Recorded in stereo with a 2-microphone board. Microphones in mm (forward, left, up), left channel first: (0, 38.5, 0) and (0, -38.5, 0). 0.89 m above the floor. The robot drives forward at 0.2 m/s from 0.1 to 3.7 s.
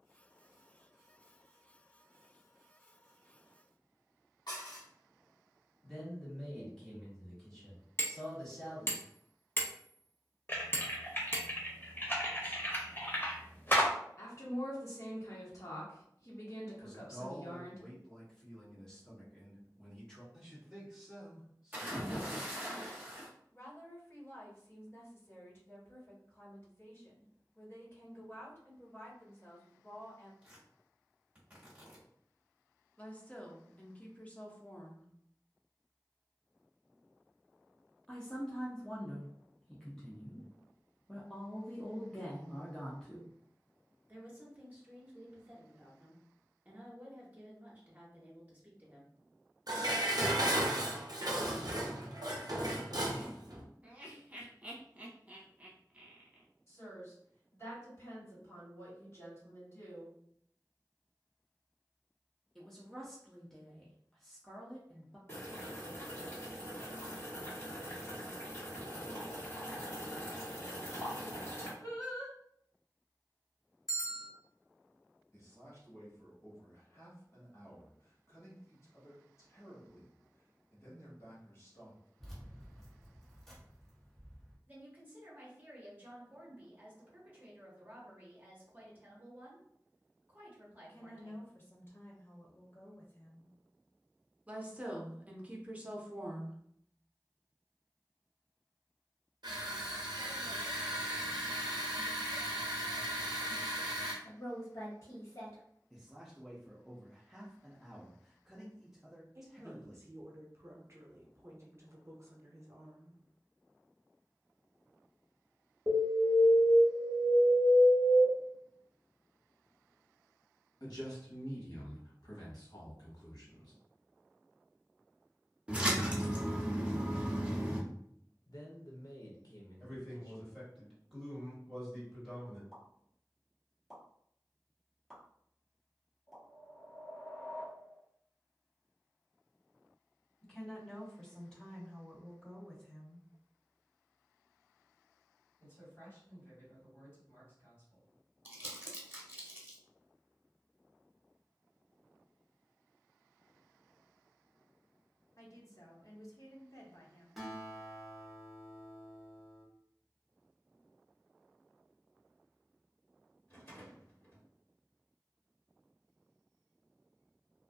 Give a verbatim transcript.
Then the maid came into the kitchen, saw the salad. After more of the same kind of talk, he began to cook up some yarn. Weight-like feeling in his stomach, and when he tried, I should think so. Rather, a free life seems necessary to their perfect acclimatization, where they can go out and provide themselves with raw and... Lie still and keep yourself warm. I sometimes wonder, he continued, where all the old gang are gone to. There was something strangely pathetic about him, and I would have given much to have been able to speak to him. Sirs, that depends upon what you gentlemen do. It was a rustly day, a scarlet and buckled. They slashed away for over half an hour, cutting each other terribly, and then their backers stopped. Then you consider my theory of John Hornby as the perpetrator of the robbery as quite a tenable one? Quite, replied Hornby. I cannot know for some time how it will go with him. Lie still and keep yourself warm. A rosebud tea set. They slashed away for over half an hour, cutting each other terribly, he ordered peremptorily, pointing to the books under his arm. A just medium prevents all conclusions. Then the maid came in. Everything was affected. Gloom was the predominant. We cannot know for some time how it will go with him. And so fresh and vivid are the words of Mark's Gospel. I did so, and was hid and fed by him.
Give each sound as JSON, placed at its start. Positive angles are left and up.
{"t": 4.5, "sound": "dishes clattering", "side_deg": 90, "distance_m": 1.3}
{"t": 5.8, "sound": "a man speaking", "side_deg": 5, "distance_m": 1.8}
{"t": 8.0, "sound": "hammering", "side_deg": 30, "distance_m": 0.6}
{"t": 10.5, "sound": "typing on a keyboard", "side_deg": 30, "distance_m": 0.5}
{"t": 14.2, "sound": "a woman speaking", "side_deg": 45, "distance_m": 0.7}
{"t": 16.8, "sound": "a man speaking", "side_deg": 10, "distance_m": 1.0}
{"t": 20.3, "sound": "a man speaking", "side_deg": -10, "distance_m": 1.4}
{"t": 21.7, "sound": "a splash", "side_deg": -25, "distance_m": 1.0}
{"t": 23.5, "sound": "a woman speaking", "side_deg": 35, "distance_m": 1.9}
{"t": 30.4, "sound": "tearing paper", "side_deg": -20, "distance_m": 1.5}
{"t": 33.0, "sound": "a woman speaking", "side_deg": 15, "distance_m": 0.5}
{"t": 38.1, "sound": "a man speaking", "side_deg": 10, "distance_m": 0.5}
{"t": 44.1, "sound": "a woman speaking", "side_deg": -25, "distance_m": 1.0}
{"t": 49.7, "sound": "dishes clattering", "side_deg": -65, "distance_m": 0.5}
{"t": 53.8, "sound": "laughter", "side_deg": -20, "distance_m": 0.8}
{"t": 56.7, "sound": "a woman speaking", "side_deg": 35, "distance_m": 1.8}
{"t": 62.5, "sound": "a woman speaking", "side_deg": 5, "distance_m": 0.5}
{"t": 65.3, "sound": "boiling", "side_deg": 35, "distance_m": 1.4}
{"t": 71.8, "sound": "singing", "side_deg": 60, "distance_m": 1.2}
{"t": 73.9, "sound": "a bell", "side_deg": 60, "distance_m": 0.6}
{"t": 75.3, "sound": "a man speaking", "side_deg": 40, "distance_m": 1.2}
{"t": 82.2, "sound": "keys jangling", "side_deg": 5, "distance_m": 0.8}
{"t": 84.7, "sound": "a woman speaking", "side_deg": -25, "distance_m": 1.1}
{"t": 90.8, "sound": "a woman speaking", "side_deg": 35, "distance_m": 0.5}
{"t": 94.5, "sound": "a woman speaking", "side_deg": -20, "distance_m": 0.5}
{"t": 99.4, "sound": "crushing", "side_deg": -75, "distance_m": 0.5}
{"t": 104.2, "sound": "a woman speaking", "side_deg": 65, "distance_m": 0.7}
{"t": 105.9, "sound": "a man speaking", "side_deg": -5, "distance_m": 0.5}
{"t": 109.3, "sound": "a woman speaking", "side_deg": -40, "distance_m": 0.6}
{"t": 115.9, "sound": "an alarm", "side_deg": -15, "distance_m": 1.0}
{"t": 120.8, "sound": "a man speaking", "side_deg": 70, "distance_m": 1.5}
{"t": 125.7, "sound": "a splash", "side_deg": -15, "distance_m": 0.6}
{"t": 128.5, "sound": "a man speaking", "side_deg": 60, "distance_m": 0.5}
{"t": 129.8, "sound": "a man speaking", "side_deg": 5, "distance_m": 1.7}
{"t": 132.7, "sound": "a pop", "side_deg": -5, "distance_m": 1.0}
{"t": 136.3, "sound": "a whoosh", "side_deg": 40, "distance_m": 0.8}
{"t": 140.4, "sound": "a woman speaking", "side_deg": 10, "distance_m": 1.5}
{"t": 145.6, "sound": "a man speaking", "side_deg": 30, "distance_m": 2.0}
{"t": 148.4, "sound": "crumpling", "side_deg": -30, "distance_m": 0.7}
{"t": 155.4, "sound": "a woman speaking", "side_deg": 50, "distance_m": 0.7}
{"t": 157.4, "sound": "a guitar", "side_deg": -5, "distance_m": 0.8}
{"t": 163.5, "sound": "a rattle", "side_deg": 30, "distance_m": 1.6}